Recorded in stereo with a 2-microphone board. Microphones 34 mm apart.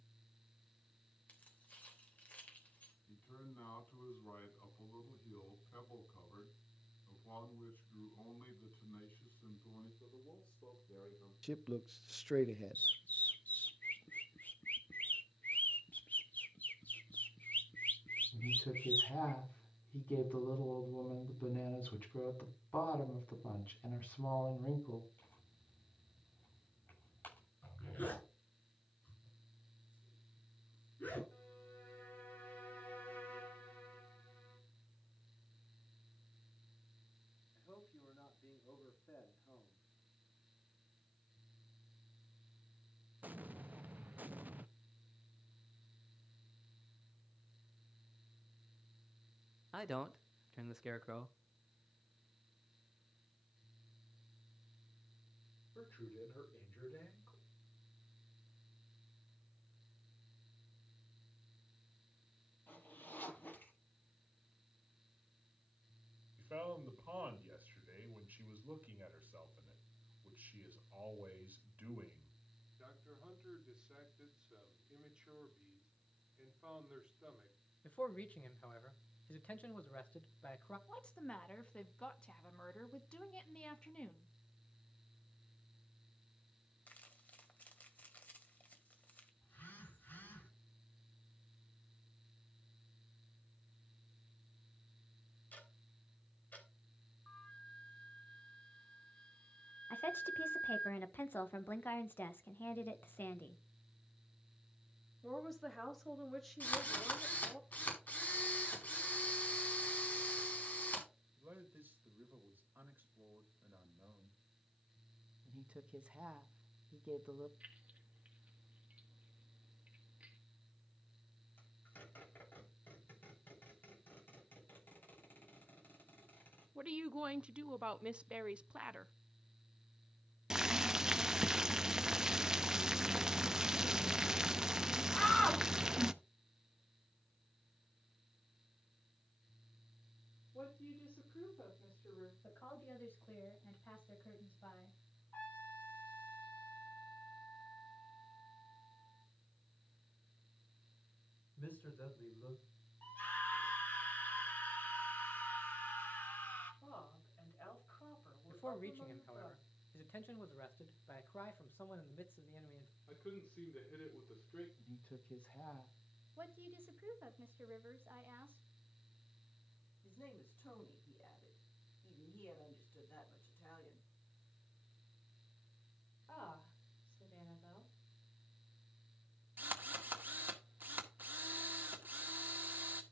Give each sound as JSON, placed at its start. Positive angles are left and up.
{"t": 1.3, "sound": "keys jangling", "side_deg": 45, "distance_m": 3.0}
{"t": 3.1, "sound": "a man speaking", "side_deg": 70, "distance_m": 7.5}
{"t": 10.0, "sound": "a man speaking", "side_deg": 40, "distance_m": 3.0}
{"t": 11.4, "sound": "a man speaking", "side_deg": -10, "distance_m": 0.5}
{"t": 12.8, "sound": "a bird", "side_deg": 55, "distance_m": 0.9}
{"t": 18.3, "sound": "a woman speaking", "side_deg": 55, "distance_m": 4.5}
{"t": 25.2, "sound": "tearing paper", "side_deg": 75, "distance_m": 8.0}
{"t": 27.6, "sound": "a zipper", "side_deg": 65, "distance_m": 6.0}
{"t": 31.3, "sound": "a violin", "side_deg": 75, "distance_m": 3.5}
{"t": 37.5, "sound": "a man speaking", "side_deg": 65, "distance_m": 2.5}
{"t": 43.2, "sound": "an explosion", "side_deg": -55, "distance_m": 0.6}
{"t": 49.7, "sound": "a man speaking", "side_deg": -10, "distance_m": 0.5}
{"t": 55.8, "sound": "a man speaking", "side_deg": 75, "distance_m": 5.5}
{"t": 62.7, "sound": "a zipper", "side_deg": 85, "distance_m": 9.0}
{"t": 66.4, "sound": "a man speaking", "side_deg": -65, "distance_m": 2.0}
{"t": 72.8, "sound": "a man speaking", "side_deg": -25, "distance_m": 3.0}
{"t": 77.8, "sound": "a man speaking", "side_deg": 45, "distance_m": 1.2}
{"t": 80.9, "sound": "a woman speaking", "side_deg": 35, "distance_m": 1.5}
{"t": 86.9, "sound": "crumpling", "side_deg": 55, "distance_m": 1.9}
{"t": 89.4, "sound": "a phone buzzing", "side_deg": 80, "distance_m": 7.5}
{"t": 95.5, "sound": "ticking", "side_deg": 55, "distance_m": 2.5}
{"t": 97.3, "sound": "a flute", "side_deg": 30, "distance_m": 0.6}
{"t": 99.9, "sound": "a woman speaking", "side_deg": 80, "distance_m": 1.2}
{"t": 105.2, "sound": "a woman speaking", "side_deg": 5, "distance_m": 3.0}
{"t": 106.6, "sound": "a drill", "side_deg": 55, "distance_m": 5.0}
{"t": 111.4, "sound": "a man speaking", "side_deg": -85, "distance_m": 2.0}
{"t": 115.5, "sound": "a woman speaking", "side_deg": -40, "distance_m": 1.1}
{"t": 117.6, "sound": "keys jangling", "side_deg": -45, "distance_m": 2.0}
{"t": 121.6, "sound": "a zipper", "side_deg": 85, "distance_m": 8.5}
{"t": 126.8, "sound": "a woman speaking", "side_deg": -30, "distance_m": 0.6}
{"t": 130.5, "sound": "boiling", "side_deg": -20, "distance_m": 0.6}
{"t": 135.1, "sound": "a shout", "side_deg": 30, "distance_m": 2.5}
{"t": 140.5, "sound": "a woman speaking", "side_deg": 80, "distance_m": 5.0}
{"t": 142.4, "sound": "a woman speaking", "side_deg": 90, "distance_m": 7.5}
{"t": 145.3, "sound": "a trumpet", "side_deg": 80, "distance_m": 9.0}
{"t": 151.6, "sound": "a man speaking", "side_deg": 65, "distance_m": 6.5}
{"t": 153.0, "sound": "a scream", "side_deg": 75, "distance_m": 3.0}
{"t": 156.8, "sound": "a woman speaking", "side_deg": 80, "distance_m": 6.5}
{"t": 158.5, "sound": "a man speaking", "side_deg": 80, "distance_m": 1.4}
{"t": 163.1, "sound": "a man speaking", "side_deg": 45, "distance_m": 3.0}
{"t": 164.8, "sound": "a woman speaking", "side_deg": 50, "distance_m": 1.7}
{"t": 166.4, "sound": "a woman speaking", "side_deg": -85, "distance_m": 1.6}
{"t": 170.0, "sound": "a woman speaking", "side_deg": 85, "distance_m": 6.5}
{"t": 176.3, "sound": "a woman speaking", "side_deg": 75, "distance_m": 4.0}
{"t": 179.6, "sound": "a drill", "side_deg": -75, "distance_m": 1.8}